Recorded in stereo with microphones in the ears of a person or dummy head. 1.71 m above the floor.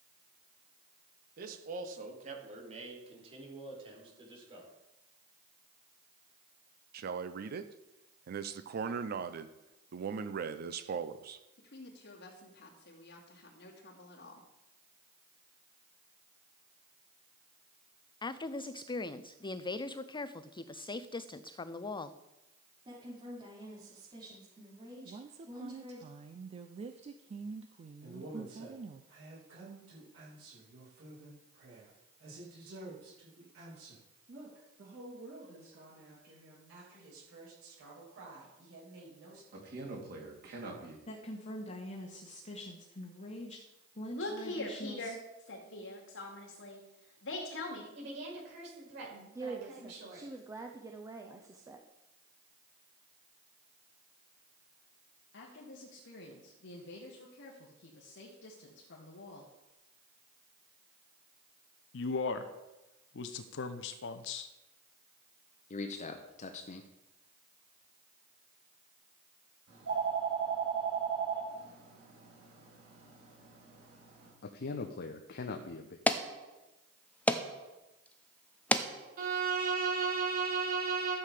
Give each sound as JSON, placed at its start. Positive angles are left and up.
{"t": 1.4, "sound": "a man speaking", "side_deg": -60, "distance_m": 1.6}
{"t": 6.9, "sound": "a man speaking", "side_deg": -50, "distance_m": 0.8}
{"t": 11.6, "sound": "a woman speaking", "side_deg": 70, "distance_m": 3.0}
{"t": 18.2, "sound": "a woman speaking", "side_deg": 30, "distance_m": 0.6}
{"t": 22.9, "sound": "a woman speaking", "side_deg": -30, "distance_m": 3.5}
{"t": 25.1, "sound": "a woman speaking", "side_deg": -35, "distance_m": 0.6}
{"t": 28.0, "sound": "a man speaking", "side_deg": -70, "distance_m": 7.5}
{"t": 34.3, "sound": "a woman speaking", "side_deg": -50, "distance_m": 3.0}
{"t": 36.7, "sound": "a woman speaking", "side_deg": -80, "distance_m": 7.5}
{"t": 39.5, "sound": "a man speaking", "side_deg": -55, "distance_m": 3.5}
{"t": 41.1, "sound": "a woman speaking", "side_deg": 40, "distance_m": 1.4}
{"t": 44.1, "sound": "a woman speaking", "side_deg": 70, "distance_m": 2.5}
{"t": 48.0, "sound": "a woman speaking", "side_deg": -75, "distance_m": 6.0}
{"t": 49.4, "sound": "a woman speaking", "side_deg": -15, "distance_m": 0.8}
{"t": 55.3, "sound": "a woman speaking", "side_deg": 75, "distance_m": 2.0}
{"t": 61.9, "sound": "a man speaking", "side_deg": 75, "distance_m": 0.8}
{"t": 65.7, "sound": "a man speaking", "side_deg": 45, "distance_m": 1.0}
{"t": 69.7, "sound": "a phone ringing", "side_deg": -60, "distance_m": 5.0}
{"t": 74.4, "sound": "a man speaking", "side_deg": 60, "distance_m": 0.9}
{"t": 76.1, "sound": "an alarm", "side_deg": 10, "distance_m": 0.7}
{"t": 79.2, "sound": "a violin", "side_deg": -60, "distance_m": 2.5}